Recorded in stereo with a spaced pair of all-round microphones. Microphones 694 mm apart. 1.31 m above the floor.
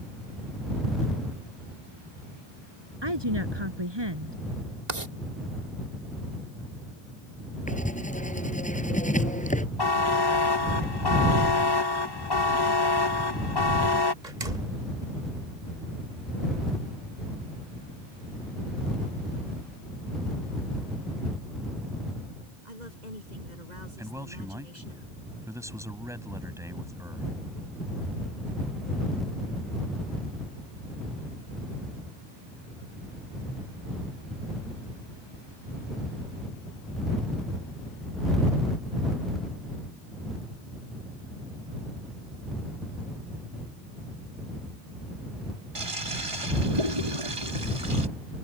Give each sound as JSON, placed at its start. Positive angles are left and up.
{"t": 3.0, "sound": "a woman speaking", "side_deg": -35}
{"t": 4.9, "sound": "writing", "side_deg": -65}
{"t": 7.7, "sound": "writing", "side_deg": 10}
{"t": 9.8, "sound": "a buzzer", "side_deg": 35}
{"t": 14.2, "sound": "a door slam", "side_deg": -75}
{"t": 22.6, "sound": "a woman speaking", "side_deg": -75}
{"t": 24.0, "sound": "a man speaking", "side_deg": -5}
{"t": 45.8, "sound": "a toilet flushing", "side_deg": -45}